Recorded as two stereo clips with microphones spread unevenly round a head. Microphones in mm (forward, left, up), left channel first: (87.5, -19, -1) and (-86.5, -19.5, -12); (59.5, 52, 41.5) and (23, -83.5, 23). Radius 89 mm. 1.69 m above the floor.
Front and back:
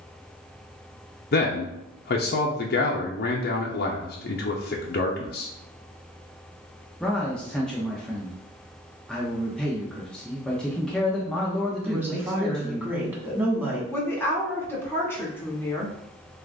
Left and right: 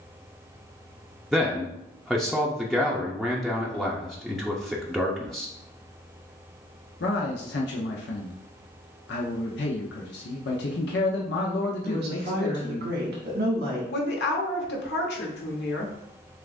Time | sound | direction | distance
1.3 | a man speaking | 10° right | 0.7 m
7.0 | a man speaking | 85° left | 0.7 m
11.8 | a woman speaking | 100° right | 1.6 m
13.9 | a woman speaking | 80° left | 1.2 m